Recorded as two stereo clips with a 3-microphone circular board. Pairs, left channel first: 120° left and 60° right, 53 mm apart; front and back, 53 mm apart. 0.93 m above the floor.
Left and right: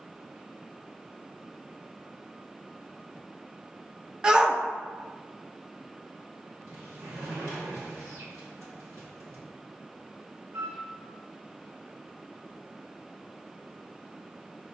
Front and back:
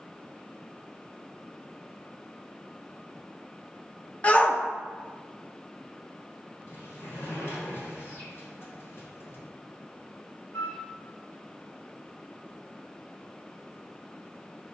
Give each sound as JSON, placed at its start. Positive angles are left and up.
{"t": 4.2, "sound": "a shout", "azimuth_deg": -5, "distance_m": 0.5}
{"t": 6.7, "sound": "a sliding door", "azimuth_deg": -40, "distance_m": 1.7}
{"t": 10.5, "sound": "a flute", "azimuth_deg": -25, "distance_m": 2.5}